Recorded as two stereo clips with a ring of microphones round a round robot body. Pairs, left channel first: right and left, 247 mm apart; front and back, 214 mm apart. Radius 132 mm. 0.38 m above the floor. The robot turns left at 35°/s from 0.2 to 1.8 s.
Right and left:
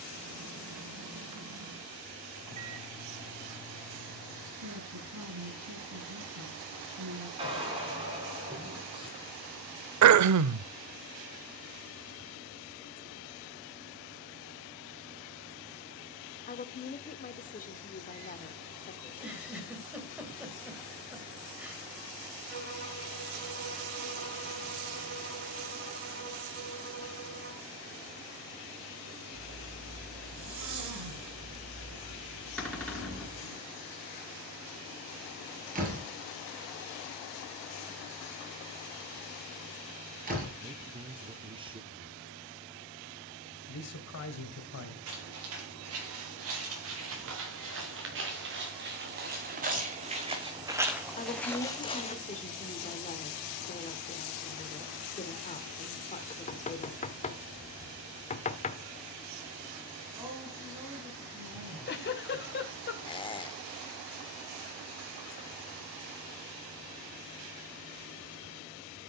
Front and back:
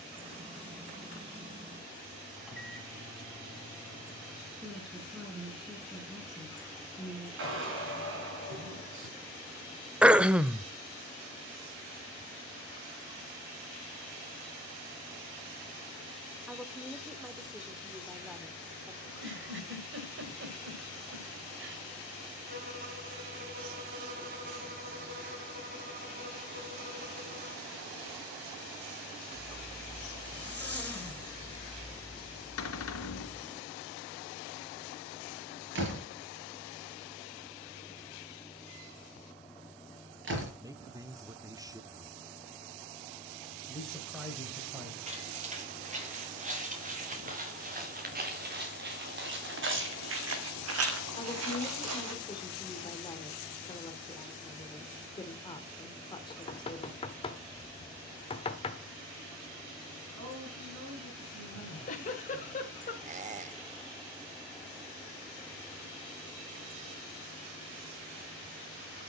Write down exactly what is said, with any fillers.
I will communicate my decision to you by letter. Make things what they should be. Be surprising to find. I will communicate my decision to you by letter, said Alexei Alexandrovich, getting up as he clutched at the table. Oh, she knows it's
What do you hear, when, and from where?
2.4 s a microwave: 90° left, 3.5 m
4.6 s a woman speaking: 95° left, 6 m
7.4 s a drill: 160° left, 4 m
10.0 s throat clearing: 95° left, 0.5 m
16.5 s a woman speaking: 95° right, 0.8 m
19.0 s a giggle: 175° left, 2.5 m
22.5 s a violin: 135° left, 3 m
29.3 s a zipper: 80° left, 4 m
32.6 s a cupboard door: 5° right, 2.5 m
35.8 s a door slam: 150° left, 5 m
40.6 s a man speaking: 130° left, 0.8 m
43.7 s a man speaking: 90° right, 1.8 m
45.1 s footsteps: 120° left, 5.5 m; by 52.2 s 155° right, 1.7 m
51.2 s a woman speaking: 55° right, 1.5 m
56.3 s knocking: 50° right, 1.0 m
60.1 s a woman speaking: 170° left, 5 m
61.5 s a giggle: 50° right, 2 m
63.0 s a squeak: 150° right, 0.7 m